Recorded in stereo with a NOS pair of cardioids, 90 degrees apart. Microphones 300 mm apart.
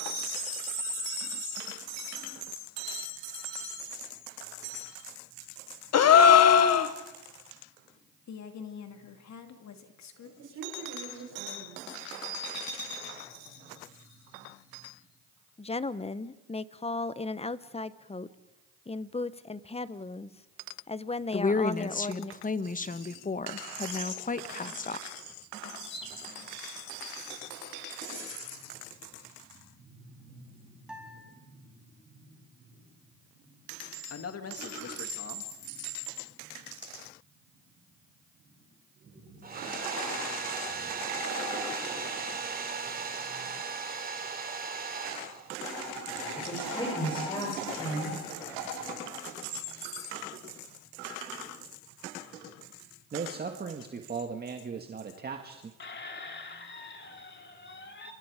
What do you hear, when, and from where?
5.9 s a gasp: 55° left, 1.5 m
8.3 s a woman speaking: 65° left, 3 m
10.4 s a woman speaking: 70° right, 6.5 m
15.6 s a woman speaking: 20° left, 1.0 m
21.3 s a woman speaking: 30° left, 1.3 m
25.8 s a bird: 20° left, 9.5 m
30.9 s a guitar: 5° right, 5 m
34.1 s a man speaking: 50° left, 2.5 m
39.4 s a hair dryer: 30° right, 3 m
46.4 s a woman speaking: 15° left, 7.5 m
53.1 s a man speaking: 30° right, 1.9 m
55.8 s a squeak: 35° left, 2.5 m